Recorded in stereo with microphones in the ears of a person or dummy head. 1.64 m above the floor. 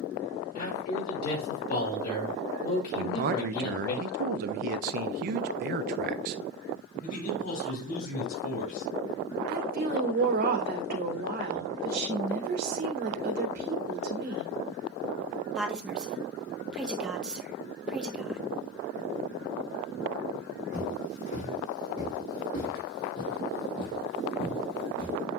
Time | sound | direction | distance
0.6 | a man speaking | 55° left (ahead or behind) | 4 m
3.0 | a man speaking | 40° right (ahead or behind) | 0.5 m
7.0 | a man speaking | 45° left (ahead or behind) | 4.5 m
9.5 | a woman speaking | 55° right (ahead or behind) | 2.5 m
15.6 | a woman speaking | 5° right (ahead or behind) | 1.4 m
20.7 | footsteps | 45° left (ahead or behind) | 6 m